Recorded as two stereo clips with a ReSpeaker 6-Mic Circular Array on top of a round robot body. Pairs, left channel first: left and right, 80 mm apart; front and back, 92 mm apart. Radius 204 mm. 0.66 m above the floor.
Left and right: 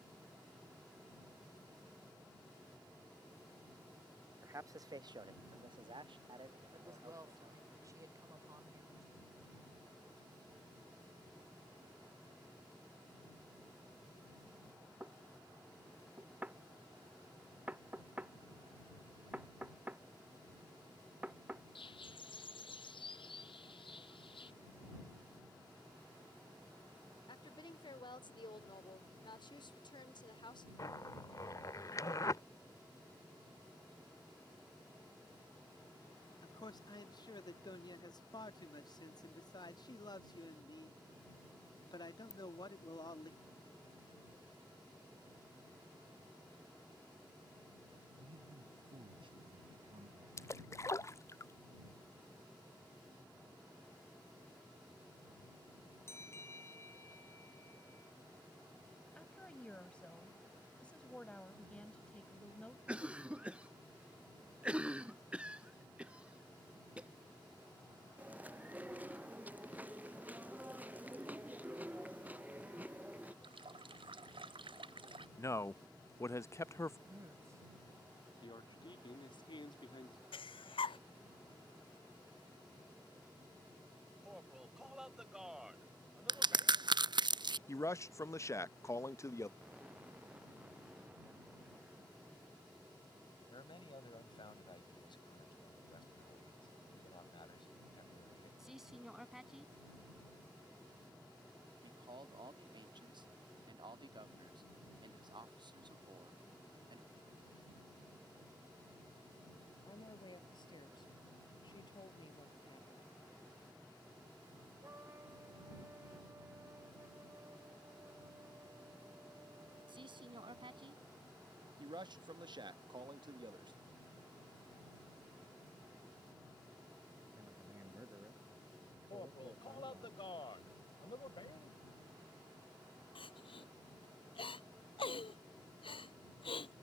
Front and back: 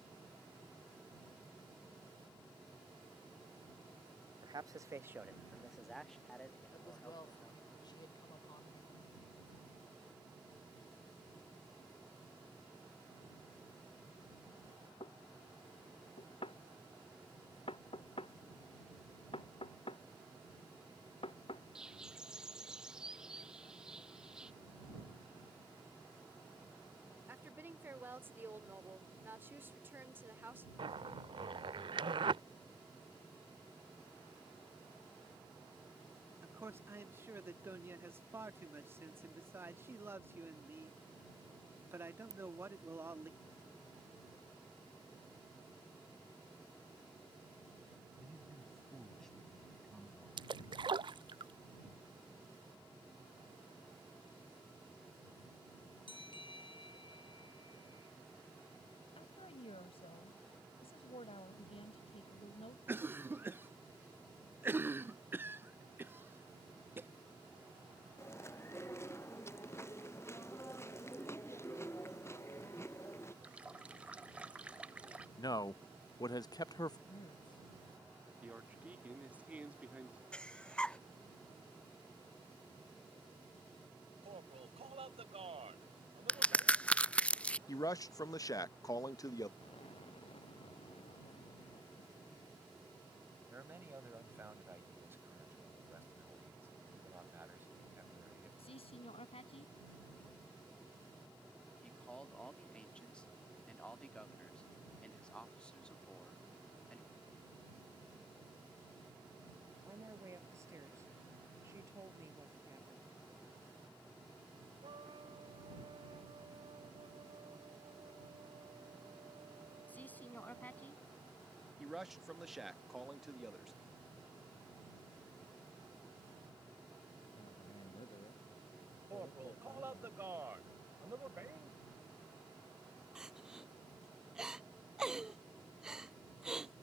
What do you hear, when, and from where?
4.4 s a man speaking: 145° right; by 7.7 s 65° right
6.7 s a woman speaking: 40° right
15.0 s knocking: 20° right
21.8 s a bird: 100° left
27.3 s a woman speaking: 110° left
30.8 s a zipper: 145° left
36.4 s a man speaking: 115° left
42.3 s a ringtone: 130° left
48.2 s a man speaking: 85° right
50.4 s a splash: 145° left
56.1 s a bell: 30° left
59.1 s a woman speaking: 15° left
62.9 s a cough: 150° right
68.2 s chewing: 35° right
73.4 s a running tap: 100° right
75.4 s a man speaking: 40° left
77.1 s a man speaking: 35° right
78.4 s a man speaking: 105° left
80.3 s breathing: 80° left
84.2 s a man speaking: 175° right
86.3 s a crack: 75° right
87.7 s a man speaking: 45° left
89.6 s an explosion: 15° right
93.5 s a man speaking: 115° left
98.6 s a man speaking: 5° right
101.8 s a man speaking: 80° right
109.8 s a woman speaking: 120° left
114.8 s a trumpet: 150° right
119.9 s a man speaking: 75° right
121.8 s a man speaking: 95° right
127.3 s a man speaking: 30° right
129.1 s a man speaking: 115° left
133.2 s crying: 95° left